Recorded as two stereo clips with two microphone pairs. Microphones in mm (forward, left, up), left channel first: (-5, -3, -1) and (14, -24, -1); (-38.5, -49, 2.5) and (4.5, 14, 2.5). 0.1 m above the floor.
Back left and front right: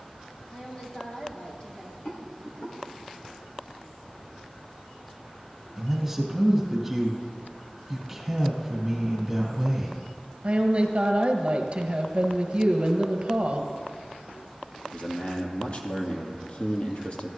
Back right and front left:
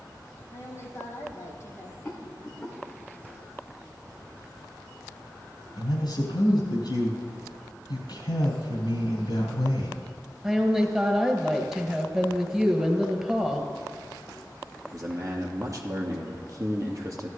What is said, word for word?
I only thought I'd like to have. And then I suppose that you, you cared for me in that way. I only thought I'd like to have been with you and little Paul. He's a man of much learning, keen interest at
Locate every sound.
0.5 s a woman speaking: 175° right, 3 m
2.0 s a rattle: 165° left, 3.5 m
5.8 s a man speaking: 135° right, 3.5 m
10.4 s a woman speaking: 25° right, 1.6 m
14.9 s a man speaking: 95° left, 2.5 m